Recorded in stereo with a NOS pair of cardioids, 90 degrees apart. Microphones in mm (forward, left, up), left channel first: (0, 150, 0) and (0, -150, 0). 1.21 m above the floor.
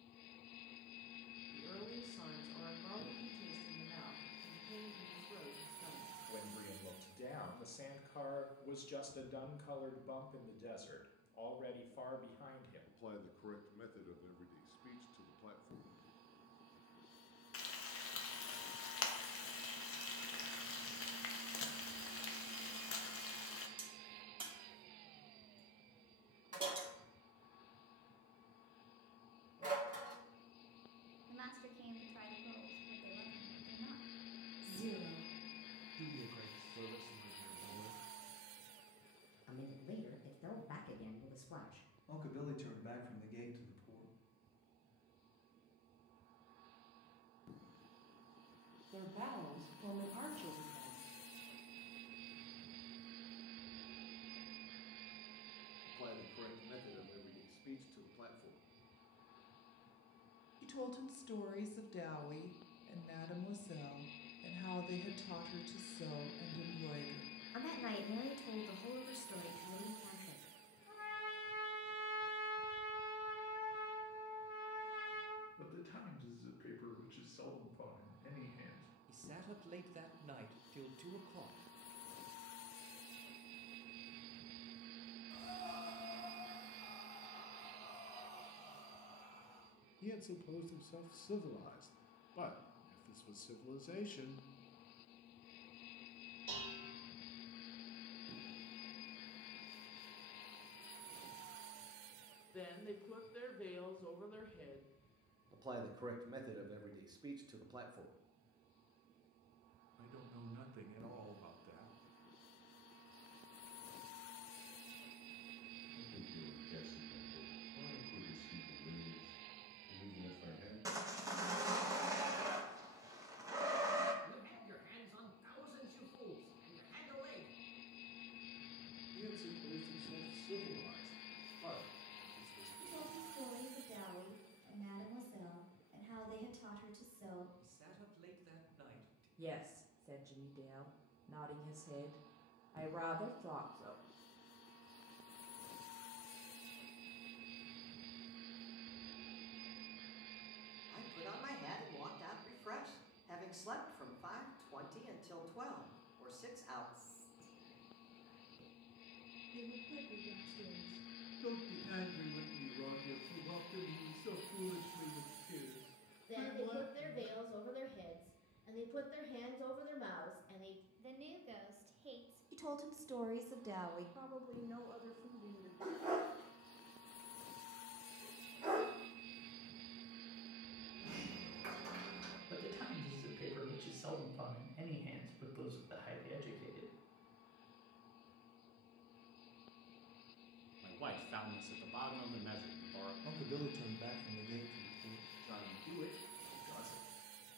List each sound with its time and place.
1.5 s a woman speaking: straight ahead, 1.1 m
6.3 s a man speaking: 30° left, 1.0 m
12.9 s a man speaking: 40° left, 0.6 m
17.5 s frying: 50° left, 0.7 m
23.8 s a crack: 15° right, 1.1 m
26.5 s dishes clattering: 25° right, 1.5 m
31.3 s a woman speaking: 55° right, 0.9 m
34.6 s a woman speaking: 50° right, 1.2 m
36.0 s a man speaking: 45° right, 0.5 m
39.5 s a man speaking: 65° left, 0.7 m
42.1 s a man speaking: 35° left, 1.1 m
48.9 s a woman speaking: 25° right, 1.2 m
55.9 s a man speaking: 55° left, 0.9 m
60.6 s a woman speaking: 35° left, 0.7 m
67.5 s a woman speaking: 50° left, 0.8 m
70.9 s a trumpet: 20° right, 1.7 m
75.6 s a man speaking: 35° left, 1.0 m
79.1 s a man speaking: 25° right, 0.6 m
85.3 s breathing: 20° left, 0.8 m
90.0 s a man speaking: 30° left, 0.6 m
96.5 s dishes clattering: 30° right, 1.8 m
102.5 s a woman speaking: 5° left, 0.9 m
105.5 s a man speaking: 15° right, 0.9 m
110.0 s a man speaking: 60° right, 0.8 m
115.9 s a man speaking: 30° right, 1.9 m
120.8 s sawing: 10° right, 0.7 m
124.2 s a man speaking: 10° right, 2.5 m
129.2 s a man speaking: straight ahead, 1.5 m
132.8 s a woman speaking: 25° right, 2 m
137.6 s a man speaking: 60° right, 1.1 m
139.4 s a woman speaking: 10° right, 0.5 m
150.9 s a man speaking: straight ahead, 1.6 m
156.9 s whispering: 10° right, 2.5 m
159.5 s a woman speaking: 30° right, 0.8 m
161.4 s a man speaking: 45° left, 1.0 m
166.3 s a woman speaking: 25° left, 0.9 m
171.0 s a woman speaking: 20° right, 0.8 m
172.5 s a woman speaking: 10° right, 0.7 m
174.2 s a woman speaking: 10° right, 0.9 m
175.8 s a dog barking: 25° right, 1.9 m
181.0 s a sliding door: 65° right, 1.5 m
182.5 s a man speaking: 15° right, 2.5 m
190.8 s a man speaking: 50° right, 0.7 m
193.2 s a man speaking: 25° right, 0.7 m
195.4 s a man speaking: 65° left, 1.1 m